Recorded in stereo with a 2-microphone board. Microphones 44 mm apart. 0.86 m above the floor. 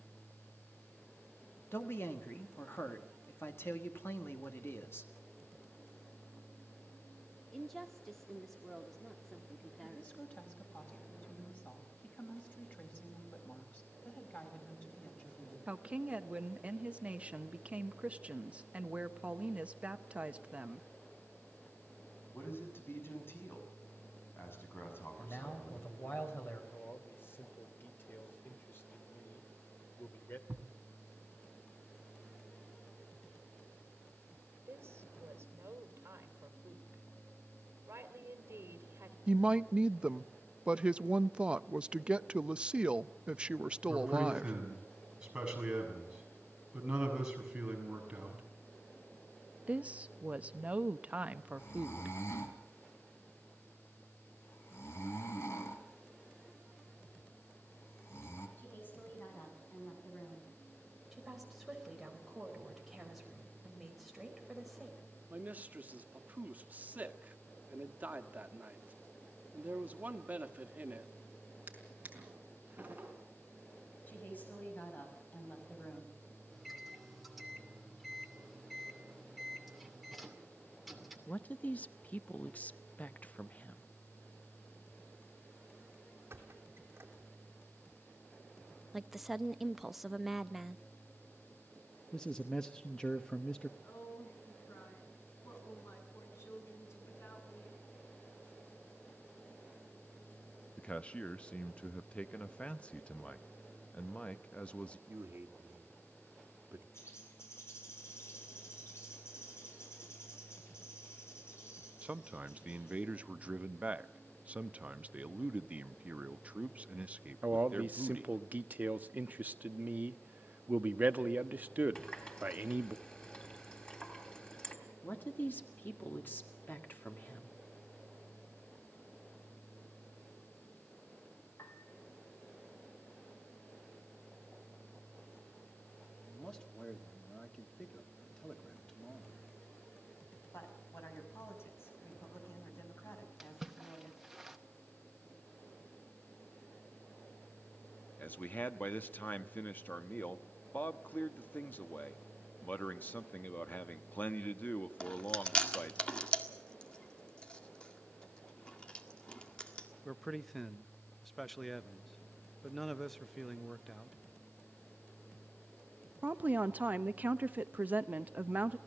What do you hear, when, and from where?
1.7 s a man speaking: 60° left (ahead or behind), 1.7 m
7.5 s a woman speaking: 5° left (ahead or behind), 1.6 m
9.8 s a woman speaking: 40° left (ahead or behind), 5 m
15.7 s a woman speaking: 30° right (ahead or behind), 1.1 m
22.3 s a man speaking: 60° left (ahead or behind), 6 m
25.2 s a man speaking: 60° left (ahead or behind), 5 m
26.7 s a man speaking: 55° left (ahead or behind), 3 m
30.5 s a thud: 55° right (ahead or behind), 1.4 m
34.7 s a woman speaking: 70° right (ahead or behind), 2.5 m
39.3 s a woman speaking: 25° right (ahead or behind), 0.5 m
43.9 s a man speaking: 20° right (ahead or behind), 6 m
49.7 s a woman speaking: 35° right (ahead or behind), 0.8 m
51.6 s snoring: 80° left, 3 m
58.6 s a woman speaking: 50° left (ahead or behind), 6.5 m
61.1 s a woman speaking: 5° right (ahead or behind), 4.5 m
65.3 s a man speaking: 40° right (ahead or behind), 1.5 m
71.7 s a drawer: 35° right (ahead or behind), 4.5 m
74.1 s a woman speaking: 40° left (ahead or behind), 6 m
76.5 s a microwave: centre (ahead or behind), 2.5 m
81.3 s a man speaking: 35° left (ahead or behind), 0.7 m
86.3 s a squeak: 60° right (ahead or behind), 3 m
88.9 s a woman speaking: 5° right (ahead or behind), 0.7 m
92.1 s a man speaking: 20° left (ahead or behind), 0.9 m
93.8 s a woman speaking: 85° left, 7 m
100.8 s a man speaking: 30° left (ahead or behind), 0.8 m
105.1 s a man speaking: 60° right (ahead or behind), 1.5 m
106.9 s a bird: 85° left, 7.5 m
112.0 s a man speaking: 35° right (ahead or behind), 0.7 m
117.4 s a man speaking: 40° right (ahead or behind), 0.9 m
122.0 s a running tap: 25° left (ahead or behind), 3.5 m
125.0 s a man speaking: 45° left (ahead or behind), 2 m
131.6 s a piano: 80° left, 3 m
136.2 s a man speaking: 20° left (ahead or behind), 2 m
140.5 s a woman speaking: 70° left (ahead or behind), 5 m
143.4 s a splash: 5° right (ahead or behind), 1.4 m
148.2 s a man speaking: 45° left (ahead or behind), 1.1 m
155.0 s chewing: 25° left (ahead or behind), 1.8 m
160.1 s a man speaking: 5° left (ahead or behind), 0.7 m
166.2 s a woman speaking: 40° right (ahead or behind), 0.8 m